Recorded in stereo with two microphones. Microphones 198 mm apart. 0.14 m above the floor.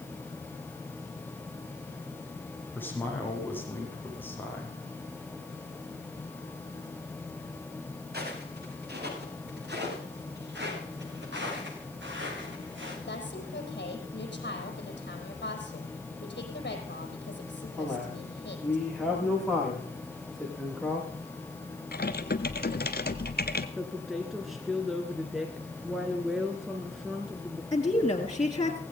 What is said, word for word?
Her smile was linked with a sigh. Gus and Croquet, new child in a town near Boston, who take the red ball because it was supposed to be hate. We have no fire, said Pencroft. The potato spilled over the deck while a whale from the front of the boat. And do you know, she attracts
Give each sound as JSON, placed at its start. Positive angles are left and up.
{"t": 2.8, "sound": "a man speaking", "side_deg": 10, "distance_m": 6.5}
{"t": 8.1, "sound": "footsteps", "side_deg": -55, "distance_m": 9.0}
{"t": 13.1, "sound": "a woman speaking", "side_deg": 60, "distance_m": 4.5}
{"t": 17.8, "sound": "a man speaking", "side_deg": 0, "distance_m": 8.0}
{"t": 21.9, "sound": "typing on a keyboard", "side_deg": 55, "distance_m": 0.9}
{"t": 23.8, "sound": "a woman speaking", "side_deg": 0, "distance_m": 1.6}
{"t": 27.7, "sound": "a woman speaking", "side_deg": 20, "distance_m": 2.5}